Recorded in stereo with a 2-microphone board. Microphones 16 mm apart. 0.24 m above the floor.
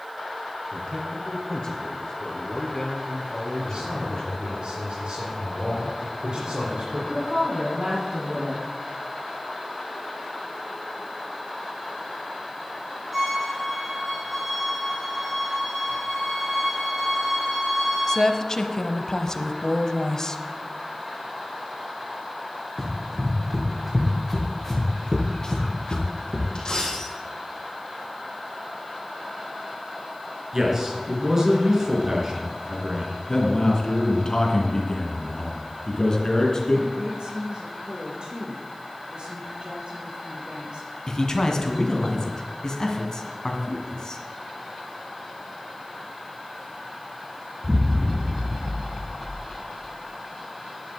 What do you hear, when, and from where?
0.7 s a man speaking: 40° left (ahead or behind), 4 m
3.6 s a man speaking: 65° right (ahead or behind), 4 m
7.1 s a woman speaking: 40° right (ahead or behind), 3 m
13.1 s a violin: 25° right (ahead or behind), 6.5 m
18.1 s a woman speaking: 35° left (ahead or behind), 1.1 m
22.8 s running footsteps: 25° right (ahead or behind), 3 m; by 26.4 s 70° left (ahead or behind), 2.5 m
26.6 s a dropped coin: 50° left (ahead or behind), 4 m
30.5 s a man speaking: 30° right (ahead or behind), 3.5 m
33.3 s a man speaking: 40° left (ahead or behind), 3 m
36.9 s a woman speaking: 60° right (ahead or behind), 5.5 m
41.1 s a man speaking: 40° left (ahead or behind), 2.5 m
47.6 s an explosion: 35° right (ahead or behind), 1.7 m